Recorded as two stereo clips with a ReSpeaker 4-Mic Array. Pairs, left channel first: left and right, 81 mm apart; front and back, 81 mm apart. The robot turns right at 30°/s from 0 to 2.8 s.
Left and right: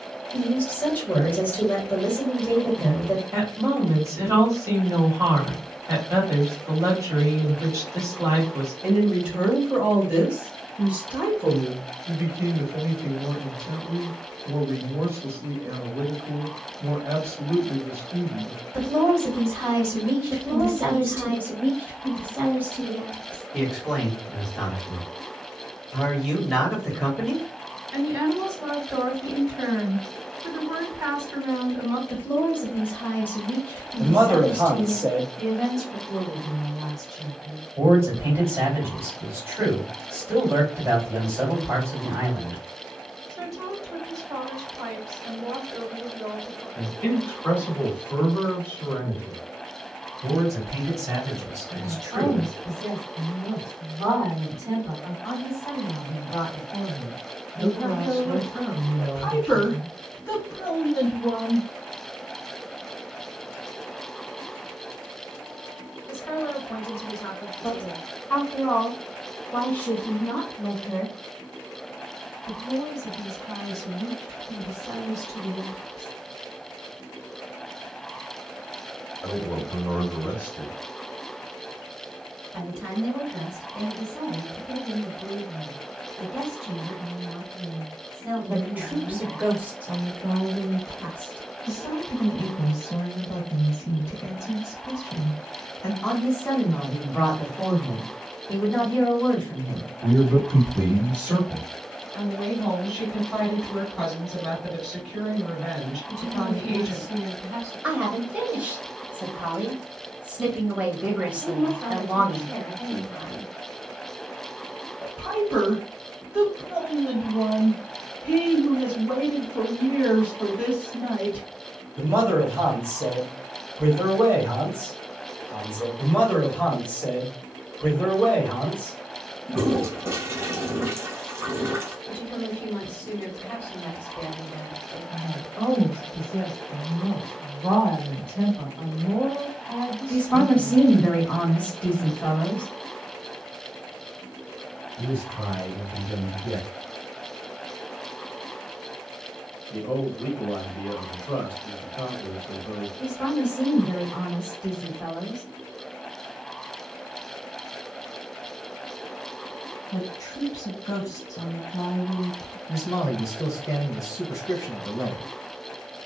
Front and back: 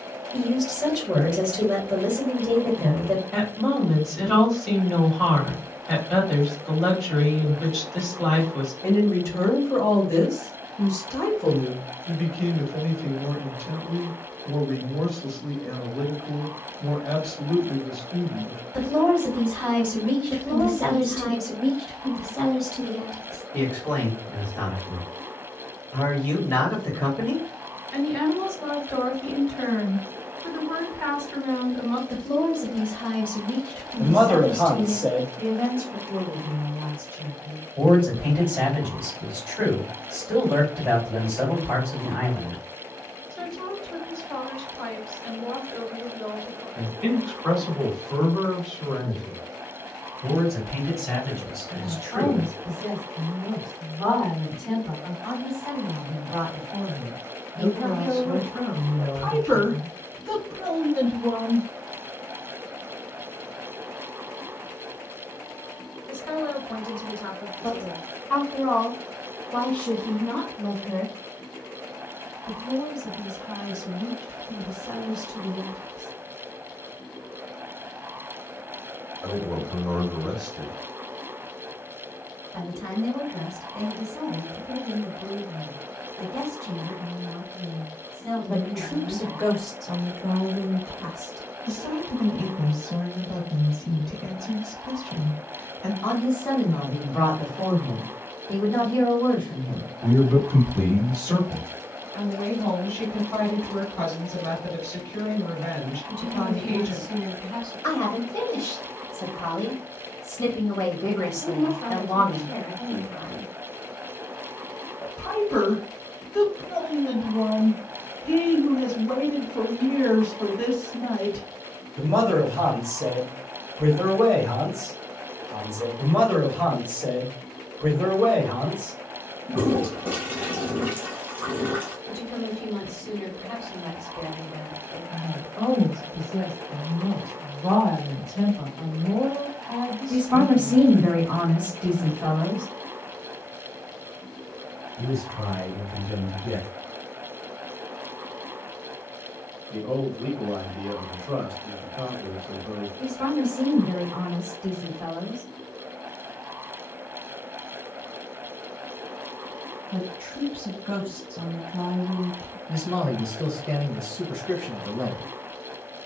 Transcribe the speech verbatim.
He used such words as to let the listening David know that at moments it all seemed no harm, at others the luxury in which this life was. And in return for all this, you stifle me. You became, if anything, more intently, more remorselessly analytical, more absolutely the student of. The floors of these hives reached from the cellars to the reached from the cellars to the attics. He explained in astonishment. Are you not of the company? And the animals loved Dorothy in turn, for the word passed around among the floors of these hives reached from the, the mother of Hans said, the events recorded in our last chapter. Hordes of painted savages, it's true, still lurked about the unsettled parts of the island. So Tom took his father's pipes and walked over to the altar. An inexpressible fervor of serenity. Hordes of painted savages, it is true. Always possessed the most vile temper of all the son-in-law being brought before me. You have no return, you know. Piper, the brilliant one. The scholar pointed to the top of the but table. After all, why should he not like her? The floors of these hives reached from the cellars to the attics. I don't want Bernard arrested. By the time they were dressed, they had decided to put it in the Blue Room, the guest chamber in the North Wing. Like troops of ghosts on the dry wind passed. The sight of an eagle soaring above them seemed to answer his question. And on his son-in-law being brought before him, he would not hear a word from him. We are but completing the circle. On the way home, she confided to her cousins a method of securing revenge upon the agent. I haven't finished, said Polly, snipping away vigorously and longing. Piper, the brilliant one, he who has waited for years for this night. The mother of Hans said, whither away, Hans? Hans said, the mother of Hans said, whither away, Hans? To come a few months sooner, perhaps you might spare me that. I have always possessed the most violent temper, a loyal adversary. These farmers seemed very honest, decent fellows. He was tried and condemned to death. The old legal idea of a trust is to confidently impose. These farmers seemed very honest, decent fellows. Like troops of ghosts on the dry wind. Miss Molly was still scanning the superscription of the letter.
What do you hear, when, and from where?
0.3 s a woman speaking: 85° left, 1.2 m; by 3.2 s 160° left, 1.2 m
3.3 s a woman speaking: 90° right, 1.3 m
8.8 s a woman speaking: 20° right, 1.1 m
12.1 s a man speaking: 90° right, 1.0 m
18.7 s a woman speaking: 120° right, 1.8 m
20.3 s a woman speaking: 95° right, 0.9 m
23.5 s a man speaking: 5° left, 0.9 m
27.9 s a woman speaking: 70° right, 1.8 m
32.1 s a woman speaking: 55° left, 1.0 m
34.0 s a man speaking: 105° right, 1.2 m
35.4 s a woman speaking: 175° left, 1.1 m
37.8 s a man speaking: 125° right, 1.7 m
43.3 s a woman speaking: 80° right, 1.2 m
46.8 s a man speaking: 90° left, 1.1 m
50.2 s a man speaking: 90° right, 1.9 m
51.7 s a woman speaking: 85° right, 1.4 m
55.2 s a woman speaking: 90° left, 1.3 m
57.5 s a woman speaking: 165° right, 1.4 m
59.0 s a woman speaking: 135° left, 1.3 m
66.1 s a woman speaking: 60° left, 1.1 m
67.6 s a woman speaking: 50° left, 0.9 m
72.5 s a woman speaking: 100° right, 1.8 m
79.2 s a man speaking: 105° left, 1.5 m
82.5 s a woman speaking: 160° right, 1.7 m
88.5 s a woman speaking: 90° right, 1.1 m
91.7 s a woman speaking: 85° left, 1.2 m
96.0 s a woman speaking: 35° left, 1.0 m
100.0 s a man speaking: 120° right, 1.4 m
102.1 s a woman speaking: straight ahead, 1.6 m
106.1 s a woman speaking: 75° right, 1.8 m
107.8 s a woman speaking: 20° right, 1.0 m
111.4 s a woman speaking: 25° left, 1.3 m
115.0 s a woman speaking: 30° right, 1.4 m
122.0 s a man speaking: 145° right, 1.4 m
126.0 s a man speaking: 140° left, 1.0 m
129.5 s a toilet flushing: 125° right, 0.6 m
132.1 s a woman speaking: 40° left, 1.4 m
135.1 s a woman speaking: 85° right, 1.1 m
140.1 s a woman speaking: 135° left, 0.9 m
145.0 s a man speaking: 140° right, 1.9 m
149.7 s a man speaking: 150° left, 1.2 m
153.0 s a woman speaking: 155° right, 1.3 m
159.9 s a woman speaking: 115° left, 1.4 m
162.7 s a man speaking: 75° left, 1.1 m